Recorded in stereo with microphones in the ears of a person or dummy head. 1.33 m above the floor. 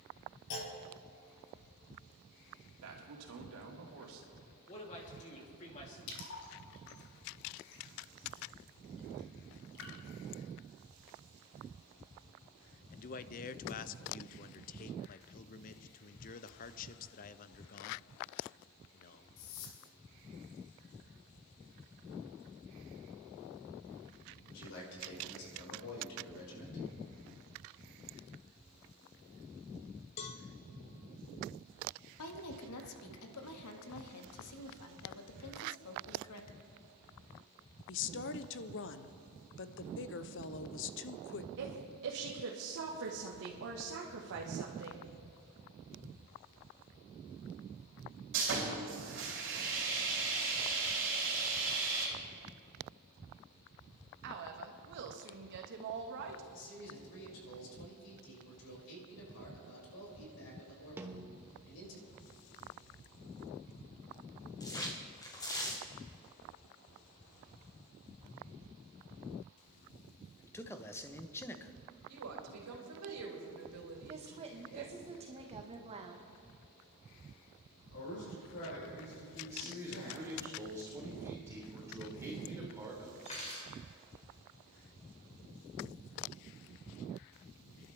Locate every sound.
0.5 s a clunk: 65° left (ahead or behind), 5 m
2.8 s a man speaking: 80° right, 2.5 m
4.7 s a man speaking: 35° left (ahead or behind), 3.5 m
6.1 s a splash: 70° left (ahead or behind), 3 m
12.9 s a man speaking: 40° left (ahead or behind), 0.6 m
19.4 s a whoosh: 65° left (ahead or behind), 1.8 m
24.5 s a man speaking: 85° left, 5 m
30.2 s a cowbell: 35° left (ahead or behind), 1.1 m
32.2 s a woman speaking: 85° left, 1.8 m
37.9 s a woman speaking: 55° left (ahead or behind), 0.7 m
41.6 s a woman speaking: 65° right (ahead or behind), 1.5 m
48.3 s sawing: 60° right (ahead or behind), 3.5 m
54.2 s a woman speaking: 55° right (ahead or behind), 1.6 m
56.5 s a man speaking: 85° left, 6.5 m
61.0 s a snare drum: 10° right (ahead or behind), 1.0 m
64.6 s tearing paper: 20° left (ahead or behind), 1.4 m
70.4 s a man speaking: 15° left (ahead or behind), 1.0 m
72.1 s a woman speaking: 80° right, 3 m
74.1 s a woman speaking: 30° right (ahead or behind), 1.5 m
77.9 s a man speaking: 55° left (ahead or behind), 4.5 m
79.5 s a man speaking: 10° right (ahead or behind), 3.5 m
83.2 s cutlery clinking: 30° left (ahead or behind), 2.5 m